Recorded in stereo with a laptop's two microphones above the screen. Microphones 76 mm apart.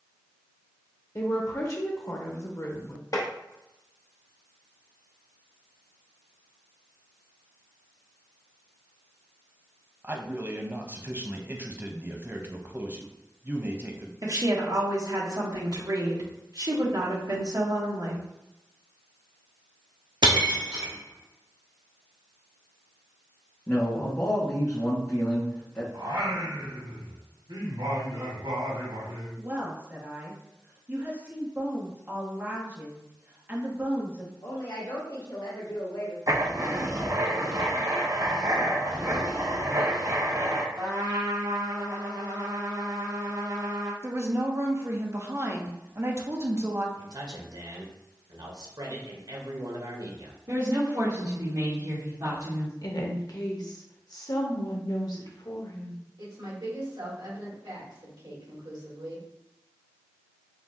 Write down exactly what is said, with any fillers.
They were approaching a corner of the room when I really am not sufficiently interested in the affair to oppose you. You may take the... If she had always had something to read, she would not have been so lonely. No, a ball leaves one feeling that I be mind that body, body. Well, said I, you have seen bones all around you, and the bones of... Only I don't think you'll ever do away with it. There was no room for him behind, and I told him to lock... Touch him, Dan, and I'll spread it in every one of our kneecaps. There is no fortune to be made here, he thought to him, in any case someone knows it for him. It's my biggest self-evident fact, said Kate conclusively.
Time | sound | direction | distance
1.1 | a woman speaking | 45° left (ahead or behind) | 1.1 m
3.1 | tapping | 50° left (ahead or behind) | 0.7 m
10.0 | a man speaking | 30° right (ahead or behind) | 0.8 m
14.2 | a woman speaking | 55° right (ahead or behind) | 1.1 m
20.2 | breaking glass | 80° right | 1.0 m
23.7 | a man speaking | 25° left (ahead or behind) | 0.9 m
25.9 | singing | 80° right | 1.7 m
29.4 | a woman speaking | 25° right (ahead or behind) | 1.2 m
34.4 | a woman speaking | 70° left (ahead or behind) | 1.8 m
36.3 | writing | 50° right (ahead or behind) | 0.6 m
40.8 | a trumpet | 60° right (ahead or behind) | 1.6 m
44.0 | a woman speaking | 35° right (ahead or behind) | 0.7 m
47.0 | a man speaking | 65° right (ahead or behind) | 1.1 m
50.5 | a woman speaking | 65° right (ahead or behind) | 1.6 m
52.8 | a woman speaking | 55° left (ahead or behind) | 1.0 m
56.2 | a woman speaking | 75° right (ahead or behind) | 2 m